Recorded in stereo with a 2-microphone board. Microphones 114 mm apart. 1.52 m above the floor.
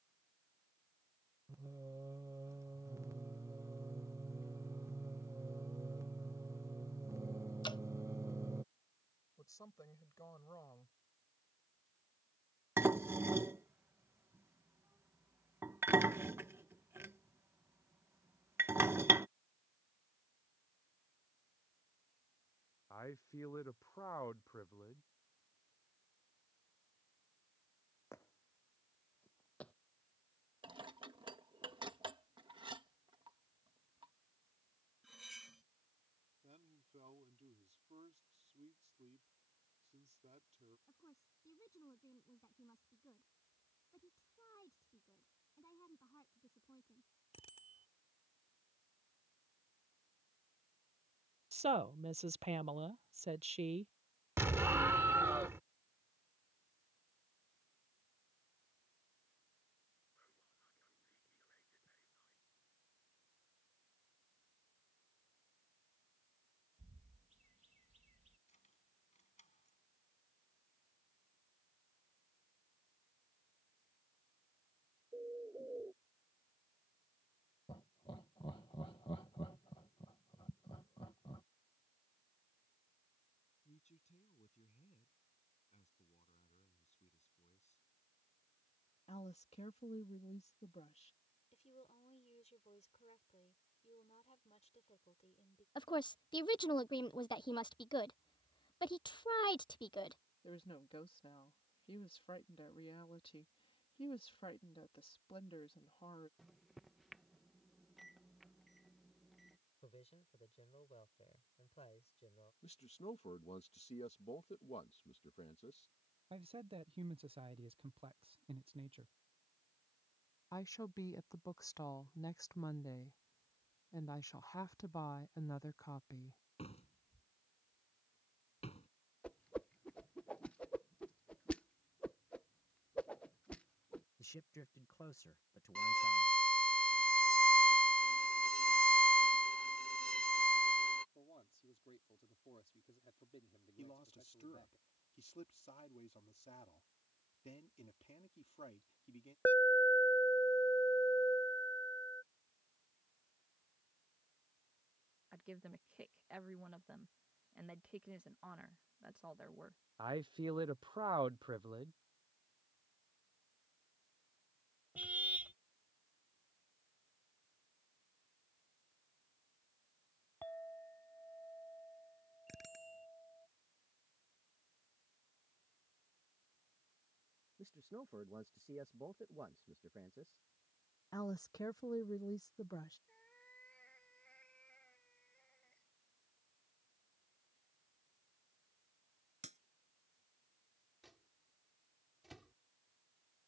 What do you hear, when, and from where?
1.5 s singing: 25° right (ahead or behind)
7.6 s dripping: 40° left (ahead or behind)
9.4 s a woman speaking: 30° left (ahead or behind)
12.8 s dishes clattering: 20° right (ahead or behind)
22.9 s a man speaking: 30° left (ahead or behind)
28.1 s footsteps: 25° left (ahead or behind); by 29.7 s 10° left (ahead or behind)
30.6 s dishes clattering: 45° right (ahead or behind)
35.0 s cutlery clinking: centre (ahead or behind)
36.4 s a man speaking: 85° right
40.9 s a woman speaking: 30° left (ahead or behind)
47.3 s a bicycle bell: 60° left (ahead or behind)
51.5 s a woman speaking: 70° right (ahead or behind)
54.4 s an explosion: 25° right (ahead or behind)
60.1 s whispering: 15° left (ahead or behind)
66.8 s a bird: 80° right
68.5 s keys jangling: 85° left
75.1 s a bird: 15° right (ahead or behind)
77.7 s laughter: 50° left (ahead or behind)
83.7 s a man speaking: 85° left
89.1 s a woman speaking: 70° left (ahead or behind)
91.5 s a woman speaking: 75° left (ahead or behind)
95.8 s a woman speaking: 40° left (ahead or behind)
100.4 s a woman speaking: 50° left (ahead or behind)
106.4 s a microwave: centre (ahead or behind)
109.8 s a man speaking: 65° left (ahead or behind)
112.6 s a man speaking: 70° left (ahead or behind)
116.3 s a man speaking: 55° right (ahead or behind)
120.5 s a woman speaking: 30° left (ahead or behind)
126.6 s a door slam: 65° left (ahead or behind)
129.2 s a whoosh: 10° left (ahead or behind)
134.2 s a man speaking: 25° left (ahead or behind)
135.8 s a violin: 10° left (ahead or behind)
141.2 s a man speaking: 60° left (ahead or behind)
143.8 s a man speaking: 70° left (ahead or behind)
149.4 s an alarm: 15° left (ahead or behind)
155.3 s a woman speaking: 10° right (ahead or behind)
160.0 s a man speaking: 45° right (ahead or behind)
164.9 s a car horn: 15° right (ahead or behind)
170.4 s a clink: 15° left (ahead or behind)
172.5 s a bicycle bell: centre (ahead or behind)
177.6 s a man speaking: 25° right (ahead or behind)
181.1 s a woman speaking: 30° left (ahead or behind)
183.1 s a cat meowing: 10° left (ahead or behind)
189.4 s breaking glass: 80° right
191.0 s a microwave: centre (ahead or behind)